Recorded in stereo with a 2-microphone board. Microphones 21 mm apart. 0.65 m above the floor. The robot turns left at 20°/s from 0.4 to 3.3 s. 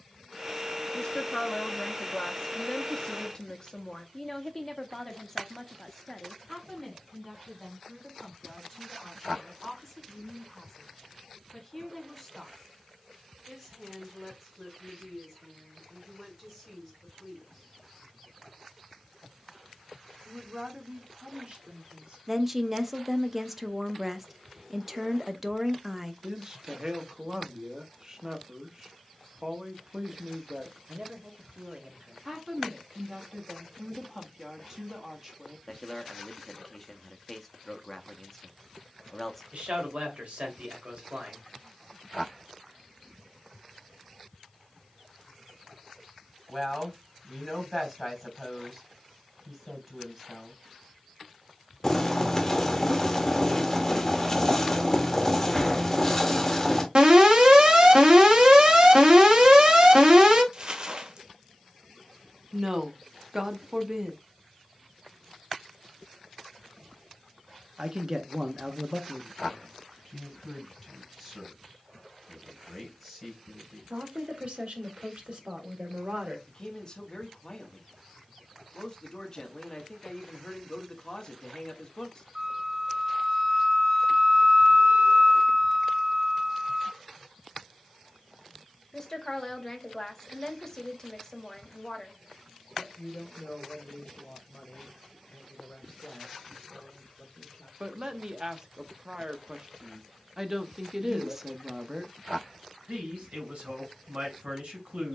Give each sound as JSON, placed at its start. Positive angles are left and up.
{"t": 0.9, "sound": "a woman speaking", "azimuth_deg": 115, "distance_m": 0.7}
{"t": 4.1, "sound": "a woman speaking", "side_deg": 15, "distance_m": 0.9}
{"t": 6.5, "sound": "a woman speaking", "side_deg": 5, "distance_m": 2.5}
{"t": 13.5, "sound": "a woman speaking", "side_deg": -15, "distance_m": 2.5}
{"t": 20.2, "sound": "a woman speaking", "side_deg": -50, "distance_m": 2.0}
{"t": 22.3, "sound": "a woman speaking", "side_deg": -10, "distance_m": 0.5}
{"t": 26.2, "sound": "a man speaking", "side_deg": -30, "distance_m": 1.0}
{"t": 30.9, "sound": "a man speaking", "side_deg": -50, "distance_m": 1.6}
{"t": 32.2, "sound": "a woman speaking", "side_deg": -20, "distance_m": 1.2}
{"t": 35.7, "sound": "a man speaking", "side_deg": 10, "distance_m": 0.7}
{"t": 39.5, "sound": "a man speaking", "side_deg": -75, "distance_m": 2.0}
{"t": 46.5, "sound": "a woman speaking", "side_deg": -5, "distance_m": 3.0}
{"t": 51.8, "sound": "boiling", "side_deg": 15, "distance_m": 1.2}
{"t": 57.0, "sound": "an alarm", "side_deg": -55, "distance_m": 1.9}
{"t": 60.5, "sound": "crumpling", "side_deg": -40, "distance_m": 0.8}
{"t": 62.5, "sound": "a woman speaking", "side_deg": -25, "distance_m": 0.8}
{"t": 67.8, "sound": "a man speaking", "side_deg": -30, "distance_m": 0.8}
{"t": 70.0, "sound": "a man speaking", "side_deg": -5, "distance_m": 3.0}
{"t": 73.9, "sound": "a woman speaking", "side_deg": -60, "distance_m": 1.7}
{"t": 76.5, "sound": "a man speaking", "side_deg": 30, "distance_m": 1.0}
{"t": 82.3, "sound": "a flute", "side_deg": -40, "distance_m": 1.2}
{"t": 88.9, "sound": "a woman speaking", "side_deg": 25, "distance_m": 1.2}
{"t": 92.8, "sound": "a man speaking", "side_deg": 70, "distance_m": 1.5}
{"t": 97.8, "sound": "a man speaking", "side_deg": -40, "distance_m": 0.9}
{"t": 100.4, "sound": "a woman speaking", "side_deg": -20, "distance_m": 0.6}
{"t": 102.9, "sound": "a man speaking", "side_deg": -70, "distance_m": 3.5}